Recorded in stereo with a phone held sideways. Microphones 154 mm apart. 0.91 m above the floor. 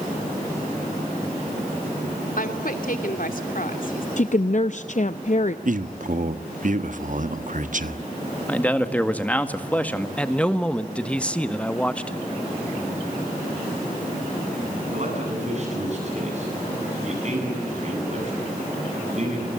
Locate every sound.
2.4 s a woman speaking: 65° left (ahead or behind), 3 m
4.2 s a woman speaking: 55° left (ahead or behind), 0.6 m
5.7 s a man speaking: 60° right (ahead or behind), 1.3 m
8.5 s a man speaking: 10° left (ahead or behind), 1.8 m
10.2 s a man speaking: 5° left (ahead or behind), 1.3 m
14.9 s a man speaking: 50° right (ahead or behind), 8.5 m